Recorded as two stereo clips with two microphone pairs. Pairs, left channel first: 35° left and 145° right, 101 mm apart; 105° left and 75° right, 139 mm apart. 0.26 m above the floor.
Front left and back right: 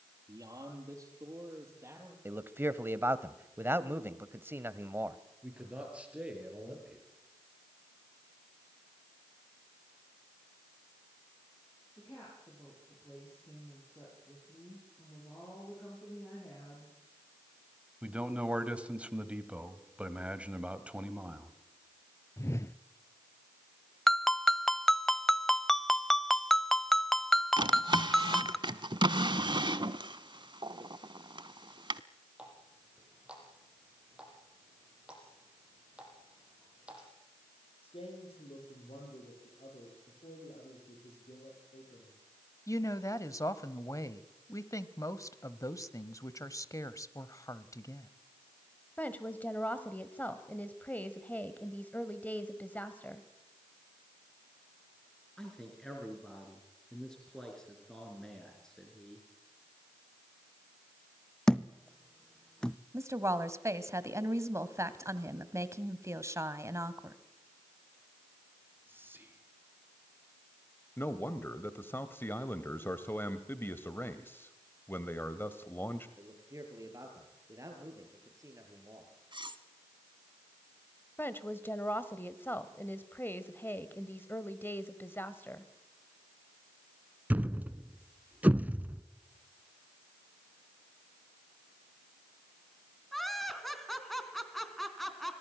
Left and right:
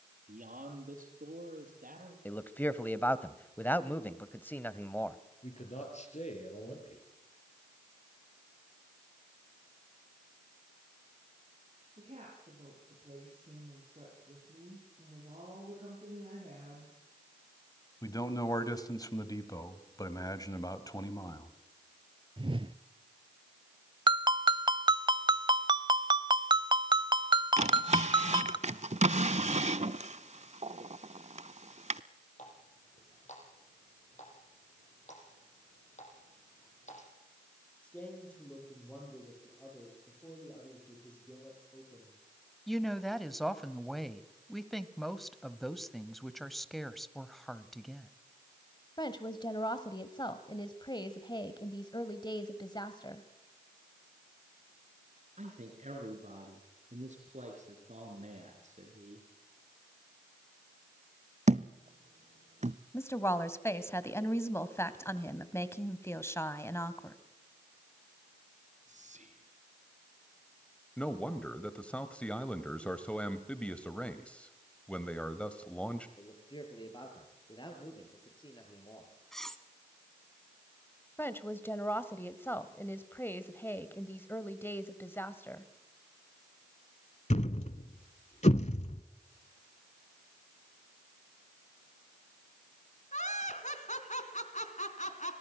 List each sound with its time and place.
0.3 s a man speaking: 90° right, 5 m; by 2.1 s 80° right, 6 m
2.2 s a man speaking: 170° left, 1.0 m
5.4 s a man speaking: 135° left, 6 m
12.0 s a woman speaking: 30° right, 9 m
18.0 s a man speaking: 145° left, 1.7 m
22.4 s a whoosh: 25° right, 0.7 m
24.1 s a ringtone: 55° right, 0.6 m
27.6 s a drawer: 110° right, 0.7 m
32.4 s a running tap: 135° left, 7 m
37.8 s a man speaking: 20° left, 7.5 m
42.7 s a woman speaking: 10° left, 1.1 m
49.0 s a woman speaking: 90° left, 1.3 m
55.4 s a man speaking: 50° right, 4.5 m
61.5 s a thud: 50° right, 0.8 m
62.9 s a woman speaking: 170° left, 1.4 m
68.9 s whispering: 80° right, 2 m
71.0 s a man speaking: 35° left, 1.1 m
76.2 s a man speaking: 160° left, 5 m
79.3 s cutlery clinking: 170° right, 1.4 m
81.2 s a woman speaking: 55° left, 1.2 m
87.3 s a thud: 140° left, 0.7 m
93.1 s laughter: 120° left, 3 m